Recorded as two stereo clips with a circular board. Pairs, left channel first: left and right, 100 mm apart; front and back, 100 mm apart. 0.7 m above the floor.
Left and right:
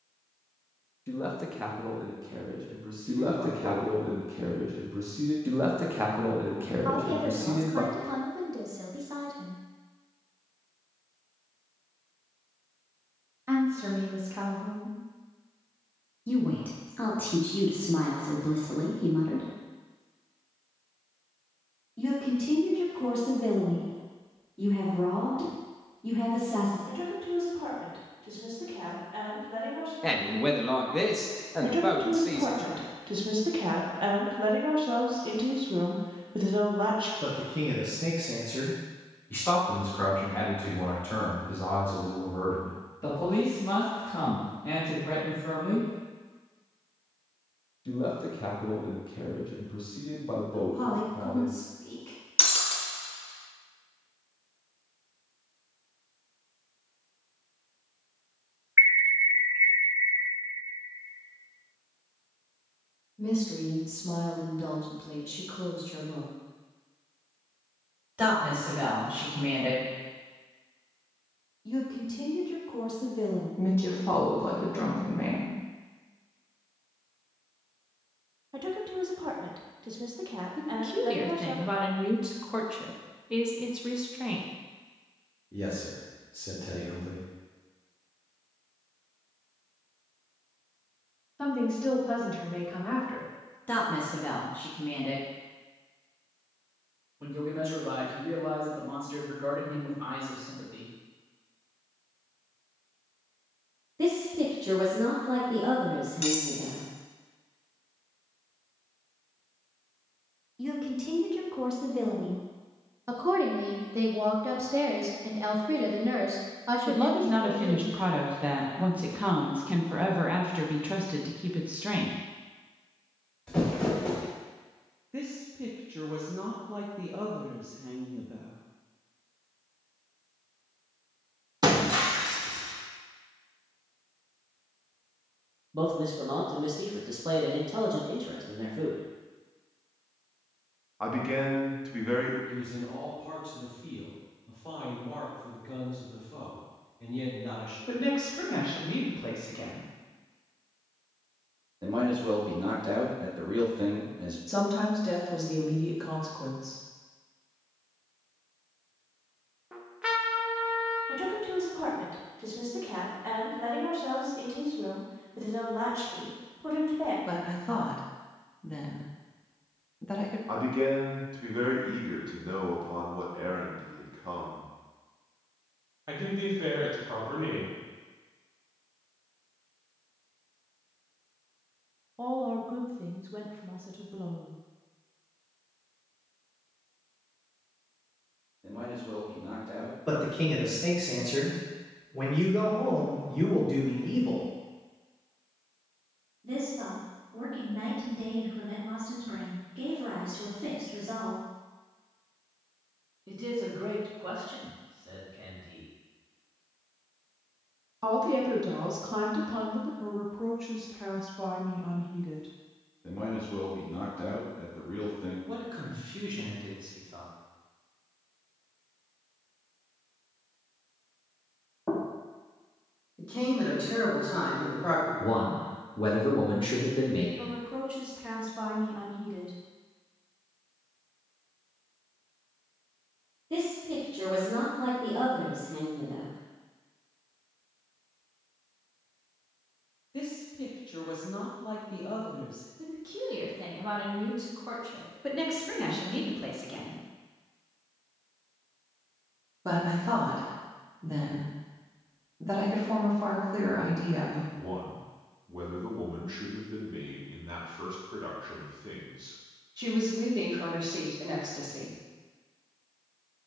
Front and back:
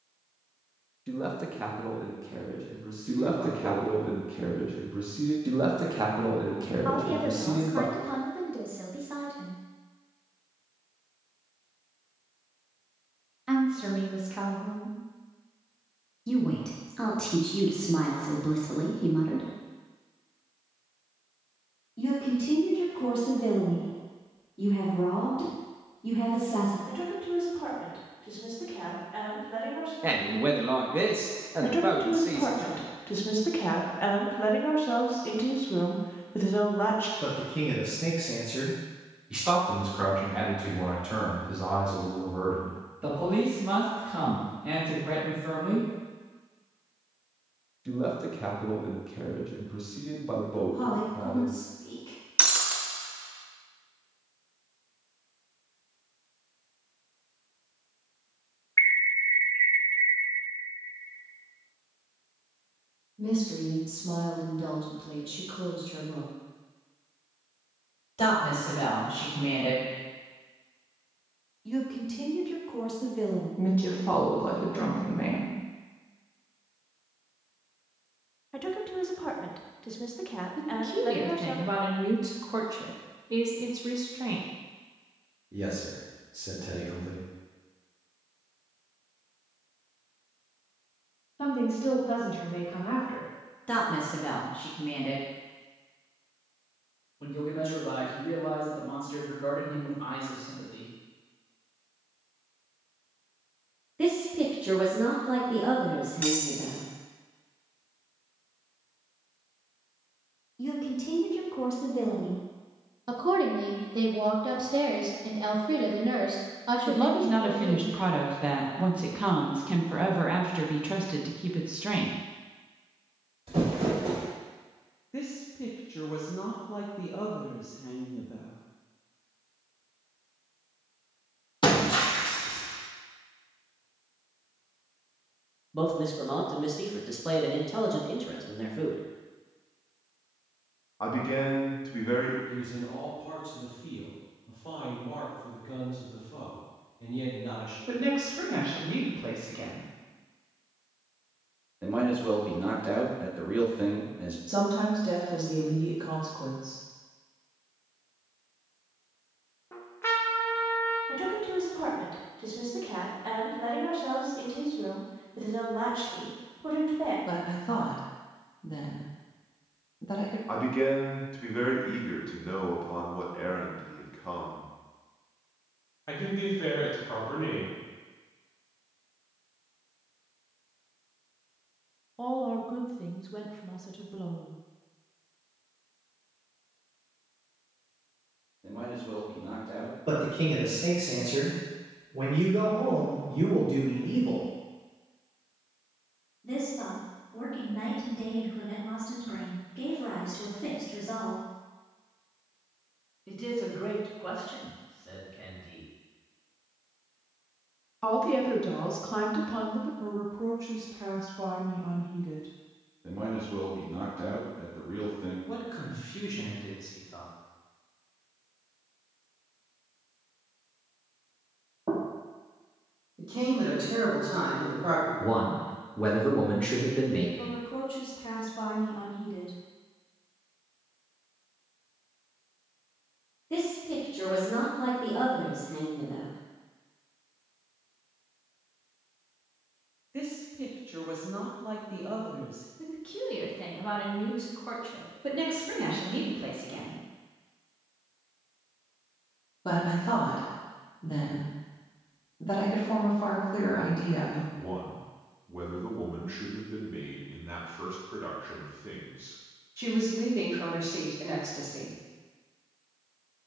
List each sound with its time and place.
1.1 s a man speaking: 70° left, 0.6 m; by 4.1 s 125° right, 2.5 m
3.1 s a man speaking: 115° right, 0.7 m
5.5 s a man speaking: 150° right, 0.7 m
6.8 s a woman speaking: 120° right, 0.8 m
13.5 s a woman speaking: 110° right, 0.9 m
16.3 s a woman speaking: 70° left, 0.9 m
22.0 s a woman speaking: 15° left, 1.1 m
26.9 s a woman speaking: 105° right, 2 m
30.0 s a man speaking: straight behind, 0.5 m
31.6 s a woman speaking: 65° right, 0.8 m
37.2 s a man speaking: 70° right, 0.7 m
39.3 s a man speaking: 115° left, 1.1 m
43.0 s a man speaking: 115° left, 1.2 m
47.9 s a man speaking: 95° left, 0.9 m
50.5 s a woman speaking: 35° left, 1.6 m
52.4 s breaking glass: 105° left, 0.6 m
58.8 s an alarm: 45° right, 1.6 m
63.2 s a woman speaking: 155° left, 1.6 m
68.2 s a woman speaking: 15° right, 1.8 m
71.7 s a woman speaking: 90° left, 0.9 m
73.6 s a woman speaking: 55° left, 1.0 m
78.5 s a woman speaking: 80° right, 0.6 m
80.6 s a woman speaking: 170° right, 0.7 m
85.5 s a man speaking: 145° left, 1.1 m
91.4 s a woman speaking: 10° left, 1.3 m
93.7 s a woman speaking: 55° left, 0.7 m
97.2 s a man speaking: 30° right, 1.8 m
104.0 s a woman speaking: 110° right, 0.7 m
106.2 s cutlery clinking: 70° left, 0.9 m
110.6 s a woman speaking: 10° right, 0.8 m
113.1 s a woman speaking: 150° right, 0.7 m
116.9 s a woman speaking: 135° right, 0.6 m
123.5 s crumpling: 170° left, 1.6 m
125.1 s a woman speaking: 40° right, 0.5 m
131.6 s breaking glass: 40° right, 1.0 m
135.7 s a man speaking: 90° right, 0.6 m
141.0 s a man speaking: 10° right, 0.8 m
142.5 s a man speaking: 15° left, 1.5 m
147.9 s a woman speaking: 135° left, 1.1 m
151.8 s a man speaking: 110° right, 0.8 m
154.5 s a woman speaking: straight behind, 1.1 m
159.7 s a trumpet: 25° right, 0.6 m
161.1 s a woman speaking: 145° right, 1.6 m
167.3 s a woman speaking: 15° left, 0.7 m
170.5 s a man speaking: 80° right, 0.9 m
176.1 s a man speaking: 50° right, 1.3 m
182.2 s a woman speaking: 85° right, 0.7 m
188.6 s a man speaking: 150° right, 1.4 m
190.1 s a man speaking: straight behind, 1.8 m
196.4 s a woman speaking: 60° right, 1.5 m
203.3 s a man speaking: 80° right, 1.4 m
208.0 s a woman speaking: 80° right, 0.8 m
210.0 s a woman speaking: 170° right, 0.5 m
213.0 s a man speaking: 140° left, 1.1 m
215.5 s a man speaking: 55° right, 1.0 m
221.9 s knocking: 155° left, 0.9 m
223.2 s a man speaking: 160° left, 1.8 m
225.2 s a man speaking: 75° left, 0.7 m
227.4 s a woman speaking: 15° right, 0.9 m
233.5 s a woman speaking: 60° right, 1.5 m
240.1 s a woman speaking: 115° left, 1.0 m
242.8 s a woman speaking: 70° right, 1.2 m
245.2 s a woman speaking: straight behind, 1.1 m
249.7 s a woman speaking: 35° right, 1.1 m
254.6 s a man speaking: 120° right, 1.2 m
259.8 s a woman speaking: 125° right, 1.3 m